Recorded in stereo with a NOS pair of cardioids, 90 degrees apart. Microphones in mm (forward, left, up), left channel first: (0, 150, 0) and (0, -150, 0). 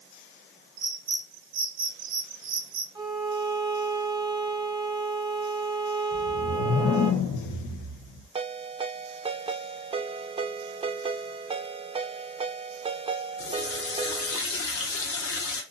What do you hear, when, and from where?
0.8 s a bird: 45° right, 0.7 m
3.0 s a violin: 15° right, 0.6 m
6.1 s a whoosh: 40° left, 1.3 m
8.3 s a ringtone: 20° right, 0.6 m
13.4 s a running tap: 50° left, 1.1 m